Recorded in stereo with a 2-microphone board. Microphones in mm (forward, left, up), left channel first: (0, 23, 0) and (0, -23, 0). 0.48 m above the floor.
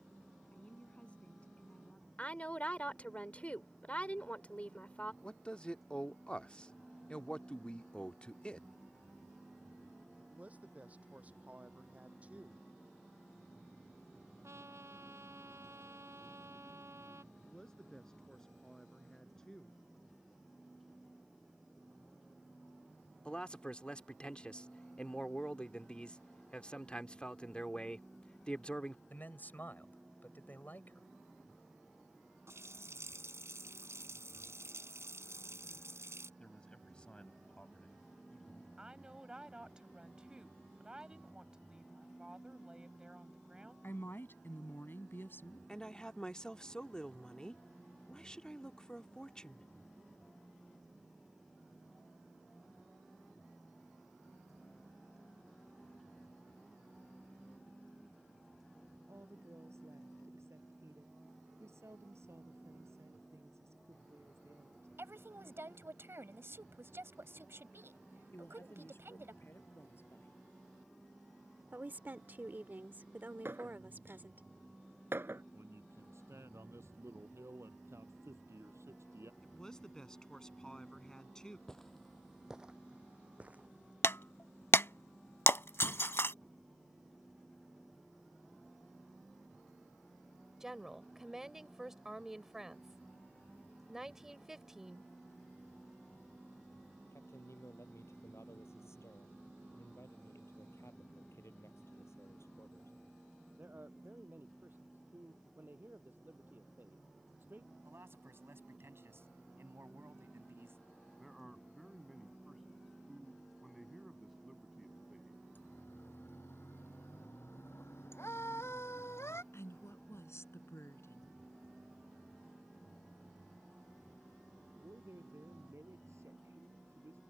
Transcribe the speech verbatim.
I knowed I'd ought to run too, but I didn't want to leave my father. What does it owe us, and what do we owe to it? It was the best horse Pa ever had, too. It was the best horse Pa ever had, too. Philosophers less pretentious and more worldly than these have sometimes felt in their way the absorbing... The men smiled, but did they like her? There was every sign of poverty. I knowed I'd ought to run too, but I didn't want to leave my father laying there on the ground. I might, in the morning, be of service. And I have myself so little money. Why should I look for a fortune? All the girls laughed except Edith, who seldom saw the funny side of things as quickly as they ought. Everything was done to a turn, and the soup was just what soup should be. It couldn't be depended upon. But we spent two evenings with only four of us present. When you can stand on this little hill and count fifty or sixty... It was the best horse Pa ever had, too. General, commanding First Army in France, nineteen fifteen. Captain Nemo led me to the Nautilus's stern and invited me into a cabin located next to the sailors' quarters. There are very many persons who, when they hear of this liberty of faith, straight philosophers less pretentious and more worldly than these. There are very many persons who, when they hear of this liberty of faith. And what was the burden? Were there then no exceptions to this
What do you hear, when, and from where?
0.5 s a woman speaking: 30° left (ahead or behind)
2.2 s a woman speaking: 30° left (ahead or behind)
5.2 s a man speaking: 25° left (ahead or behind)
10.2 s a man speaking: 35° right (ahead or behind)
14.4 s a trumpet: 85° right
17.3 s a man speaking: 15° left (ahead or behind)
23.2 s a man speaking: 25° left (ahead or behind)
29.1 s a man speaking: 45° left (ahead or behind)
32.5 s a running tap: 80° right
36.4 s a man speaking: 20° left (ahead or behind)
38.8 s a woman speaking: 20° right (ahead or behind)
43.8 s a woman speaking: 50° left (ahead or behind)
45.7 s a woman speaking: 20° left (ahead or behind)
59.1 s a woman speaking: 85° right
65.0 s a woman speaking: 65° right (ahead or behind)
68.3 s a woman speaking: 55° left (ahead or behind)
71.7 s a woman speaking: 45° right (ahead or behind)
73.5 s a clink: 55° right (ahead or behind)
75.5 s a man speaking: 80° right
79.4 s a man speaking: 15° left (ahead or behind)
81.7 s footsteps: 15° left (ahead or behind); by 83.9 s 35° right (ahead or behind)
84.0 s breaking glass: 60° left (ahead or behind)
90.6 s a woman speaking: 10° right (ahead or behind)
97.1 s a man speaking: 80° left
103.6 s a man speaking: 45° right (ahead or behind)
107.8 s a man speaking: 65° right (ahead or behind)
111.2 s a man speaking: 5° right (ahead or behind)
115.5 s a siren: 50° left (ahead or behind); by 119.4 s 70° left (ahead or behind)
119.5 s a woman speaking: 75° left (ahead or behind)
124.8 s a man speaking: 85° right